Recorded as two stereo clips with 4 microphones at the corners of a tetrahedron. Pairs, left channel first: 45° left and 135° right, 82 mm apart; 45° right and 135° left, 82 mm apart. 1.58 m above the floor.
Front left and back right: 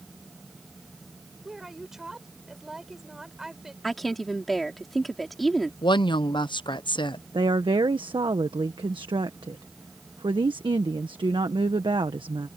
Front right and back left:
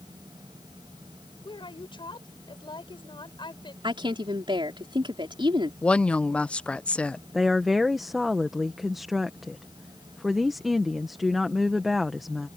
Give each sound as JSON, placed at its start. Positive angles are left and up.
{"t": 1.4, "sound": "a woman speaking", "azimuth_deg": -50}
{"t": 3.8, "sound": "a woman speaking", "azimuth_deg": 135}
{"t": 5.8, "sound": "a woman speaking", "azimuth_deg": 30}
{"t": 7.3, "sound": "a woman speaking", "azimuth_deg": -135}